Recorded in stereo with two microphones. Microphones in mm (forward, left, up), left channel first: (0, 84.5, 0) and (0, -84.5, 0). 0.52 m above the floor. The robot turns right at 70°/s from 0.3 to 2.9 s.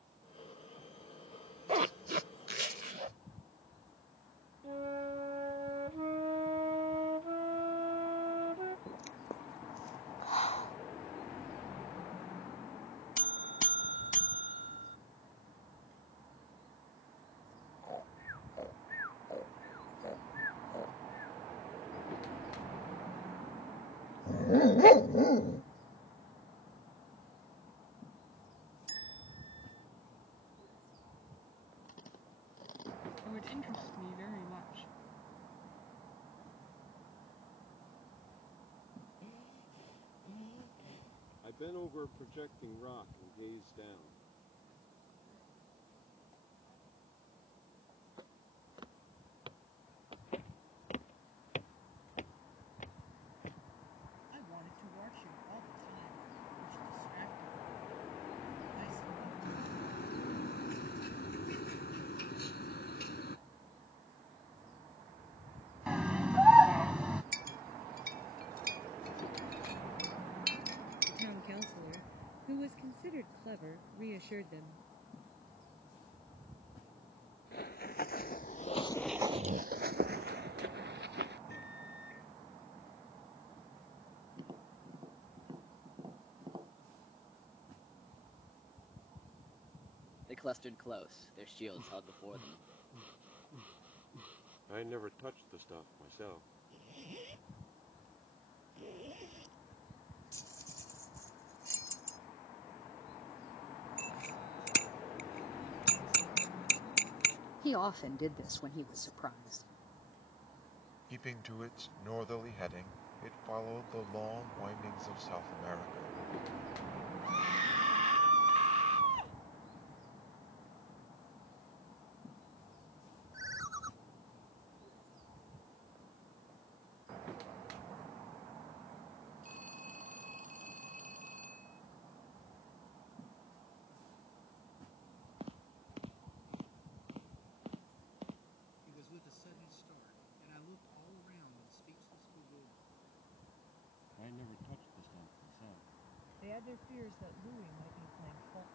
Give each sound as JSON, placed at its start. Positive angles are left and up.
{"t": 1.7, "sound": "a zipper", "side_deg": -40}
{"t": 4.6, "sound": "a flute", "side_deg": -40}
{"t": 8.9, "sound": "a pop", "side_deg": 40}
{"t": 13.2, "sound": "a buzzer", "side_deg": 55}
{"t": 17.8, "sound": "snoring", "side_deg": 20}
{"t": 24.3, "sound": "a dog barking", "side_deg": 60}
{"t": 28.9, "sound": "a bell", "side_deg": -35}
{"t": 31.9, "sound": "chewing", "side_deg": 50}
{"t": 33.2, "sound": "a woman speaking", "side_deg": 5}
{"t": 39.2, "sound": "breathing", "side_deg": 40}
{"t": 41.4, "sound": "a man speaking", "side_deg": 35}
{"t": 48.2, "sound": "footsteps", "side_deg": -20}
{"t": 50.3, "sound": "footsteps", "side_deg": 40}
{"t": 54.3, "sound": "a woman speaking", "side_deg": -55}
{"t": 59.5, "sound": "a bird", "side_deg": 75}
{"t": 65.9, "sound": "a scream", "side_deg": -5}
{"t": 67.3, "sound": "a clink", "side_deg": -60}
{"t": 71.1, "sound": "a woman speaking", "side_deg": -75}
{"t": 77.5, "sound": "running footsteps", "side_deg": 70}
{"t": 81.5, "sound": "a microwave", "side_deg": 85}
{"t": 84.4, "sound": "tapping", "side_deg": -25}
{"t": 90.3, "sound": "a man speaking", "side_deg": 0}
{"t": 91.8, "sound": "breathing", "side_deg": -10}
{"t": 94.7, "sound": "a man speaking", "side_deg": -15}
{"t": 96.7, "sound": "a zipper", "side_deg": -45}
{"t": 100.3, "sound": "keys jangling", "side_deg": 15}
{"t": 104.0, "sound": "a bicycle bell", "side_deg": 75}
{"t": 107.6, "sound": "a woman speaking", "side_deg": 25}
{"t": 111.1, "sound": "a man speaking", "side_deg": 0}
{"t": 117.2, "sound": "a scream", "side_deg": -45}
{"t": 123.3, "sound": "a ringtone", "side_deg": -20}
{"t": 129.4, "sound": "a phone ringing", "side_deg": -50}
{"t": 135.4, "sound": "footsteps", "side_deg": -35}
{"t": 138.9, "sound": "a man speaking", "side_deg": 75}
{"t": 144.2, "sound": "a man speaking", "side_deg": 50}
{"t": 146.4, "sound": "a woman speaking", "side_deg": -60}